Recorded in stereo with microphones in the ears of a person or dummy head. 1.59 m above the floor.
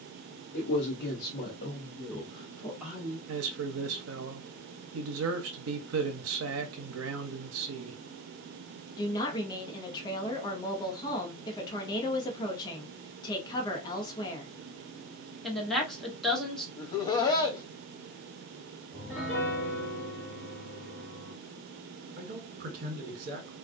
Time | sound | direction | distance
0.5 | a man speaking | 80° left | 1.1 m
3.3 | a man speaking | 80° right | 0.6 m
9.0 | a woman speaking | 30° left (ahead or behind) | 0.8 m
15.4 | a woman speaking | 5° left (ahead or behind) | 1.0 m
16.8 | laughter | 20° left (ahead or behind) | 0.6 m
18.9 | a piano | 15° left (ahead or behind) | 1.6 m
22.2 | a man speaking | 50° right (ahead or behind) | 1.3 m